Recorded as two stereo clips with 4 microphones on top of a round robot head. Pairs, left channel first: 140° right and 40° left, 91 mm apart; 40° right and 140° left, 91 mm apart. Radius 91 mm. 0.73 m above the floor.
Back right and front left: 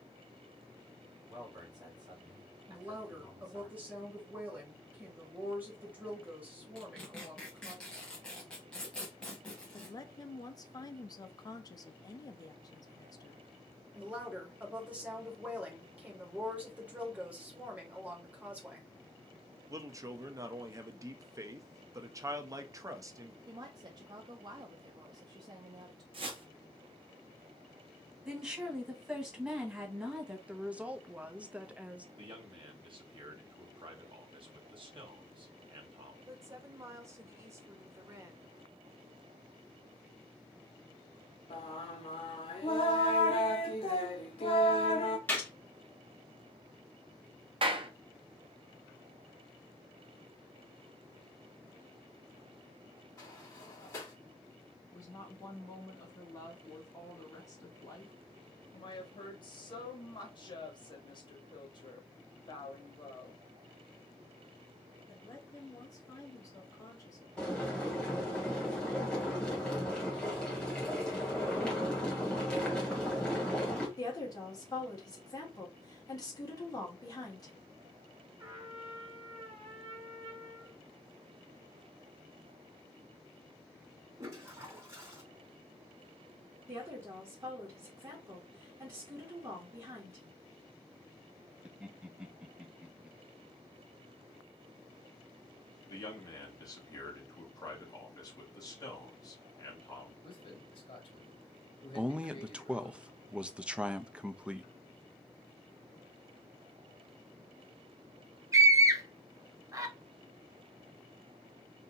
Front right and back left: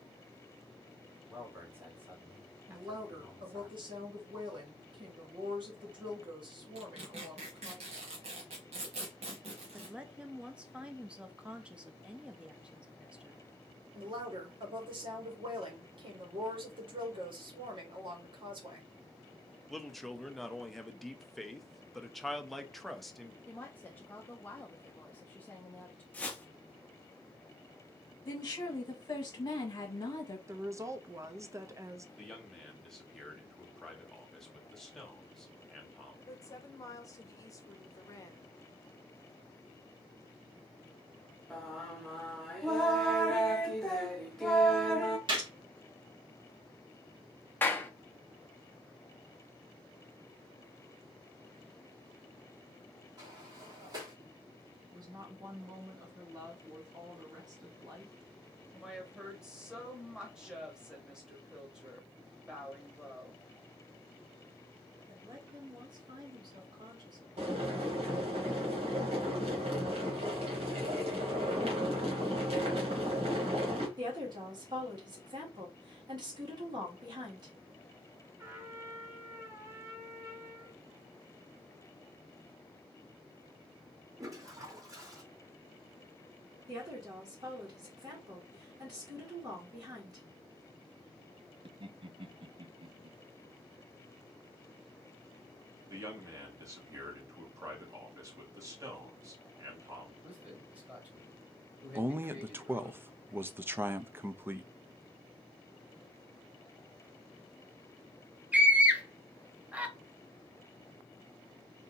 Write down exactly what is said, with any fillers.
Wellbird said suddenly. Louder, above the sound of wailing, came the roars of the drill ghosts swarming along the compound. But let him once find himself conscious of any of the actions of Hester. And louder, above the sound of wailing, came the roars of the drill ghosts swarming along the causeway. Little children not only have a deep faith, but a childlike trust in... You might set Chicago wild with your voice if she sang in that. Then surely the first man had neither. The result was that as... The young man disappeared into a private office with the Stones and Tom. But seven miles to the eastward of the Rand. Was not one moment of her love worth all the rest of life? Whom I have heard so much of, said Mister Pilcher, bowing low. But let him once find himself conscious of it. The other dolls followed his example and scooted along behind. The other dolls followed his example and scooted along behind. The young man disappeared into a private office with the Stones and Tom. Only at the twelfth was the triumph complete.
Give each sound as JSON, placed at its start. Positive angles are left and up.
{"t": 1.3, "sound": "a man speaking", "azimuth_deg": 75, "distance_m": 2.0}
{"t": 2.7, "sound": "a woman speaking", "azimuth_deg": 115, "distance_m": 1.7}
{"t": 6.8, "sound": "tearing paper", "azimuth_deg": 140, "distance_m": 1.0}
{"t": 9.7, "sound": "a woman speaking", "azimuth_deg": -145, "distance_m": 0.6}
{"t": 13.9, "sound": "a woman speaking", "azimuth_deg": 115, "distance_m": 1.5}
{"t": 19.7, "sound": "a man speaking", "azimuth_deg": 45, "distance_m": 0.7}
{"t": 23.5, "sound": "a woman speaking", "azimuth_deg": 25, "distance_m": 0.7}
{"t": 26.1, "sound": "a whoosh", "azimuth_deg": 35, "distance_m": 0.9}
{"t": 28.2, "sound": "a woman speaking", "azimuth_deg": -30, "distance_m": 1.3}
{"t": 30.5, "sound": "a woman speaking", "azimuth_deg": 110, "distance_m": 0.6}
{"t": 32.1, "sound": "a man speaking", "azimuth_deg": 45, "distance_m": 1.5}
{"t": 36.3, "sound": "a woman speaking", "azimuth_deg": -5, "distance_m": 1.1}
{"t": 41.5, "sound": "singing", "azimuth_deg": -125, "distance_m": 0.9}
{"t": 45.3, "sound": "a gunshot", "azimuth_deg": 155, "distance_m": 1.8}
{"t": 47.6, "sound": "a clap", "azimuth_deg": 25, "distance_m": 0.8}
{"t": 53.2, "sound": "a sliding door", "azimuth_deg": 175, "distance_m": 2.5}
{"t": 54.9, "sound": "a woman speaking", "azimuth_deg": 170, "distance_m": 1.8}
{"t": 58.7, "sound": "a woman speaking", "azimuth_deg": -140, "distance_m": 1.7}
{"t": 65.1, "sound": "a woman speaking", "azimuth_deg": 175, "distance_m": 1.9}
{"t": 67.4, "sound": "boiling", "azimuth_deg": 145, "distance_m": 1.8}
{"t": 74.0, "sound": "a woman speaking", "azimuth_deg": 175, "distance_m": 1.9}
{"t": 78.4, "sound": "a trumpet", "azimuth_deg": 75, "distance_m": 2.0}
{"t": 84.2, "sound": "a toilet flushing", "azimuth_deg": 95, "distance_m": 2.0}
{"t": 86.7, "sound": "a woman speaking", "azimuth_deg": 95, "distance_m": 1.6}
{"t": 91.7, "sound": "laughter", "azimuth_deg": 120, "distance_m": 0.8}
{"t": 95.9, "sound": "a man speaking", "azimuth_deg": -175, "distance_m": 1.7}
{"t": 100.2, "sound": "a man speaking", "azimuth_deg": -145, "distance_m": 2.0}
{"t": 102.0, "sound": "a man speaking", "azimuth_deg": 105, "distance_m": 0.5}
{"t": 108.5, "sound": "a scream", "azimuth_deg": 70, "distance_m": 1.1}